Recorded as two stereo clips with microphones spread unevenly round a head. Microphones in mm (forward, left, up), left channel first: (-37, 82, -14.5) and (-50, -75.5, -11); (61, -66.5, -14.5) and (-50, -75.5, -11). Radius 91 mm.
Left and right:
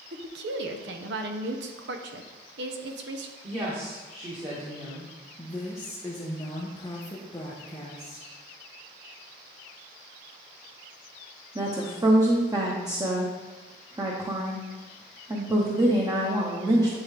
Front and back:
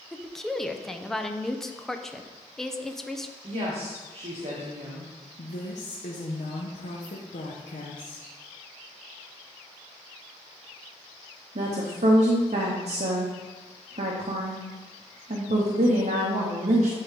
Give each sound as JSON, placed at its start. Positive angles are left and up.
{"t": 0.1, "sound": "a woman speaking", "azimuth_deg": -80, "distance_m": 0.8}
{"t": 3.4, "sound": "a woman speaking", "azimuth_deg": -150, "distance_m": 1.6}
{"t": 5.4, "sound": "a woman speaking", "azimuth_deg": 15, "distance_m": 0.9}
{"t": 11.6, "sound": "a woman speaking", "azimuth_deg": -160, "distance_m": 0.9}